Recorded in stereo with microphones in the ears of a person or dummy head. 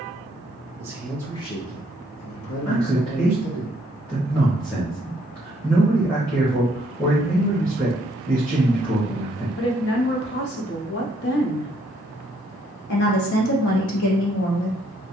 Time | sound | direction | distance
0.8 | a man speaking | 15° right (ahead or behind) | 0.6 m
2.6 | a man speaking | 10° left (ahead or behind) | 0.8 m
9.6 | a woman speaking | 55° left (ahead or behind) | 0.6 m
12.9 | a woman speaking | 65° left (ahead or behind) | 0.7 m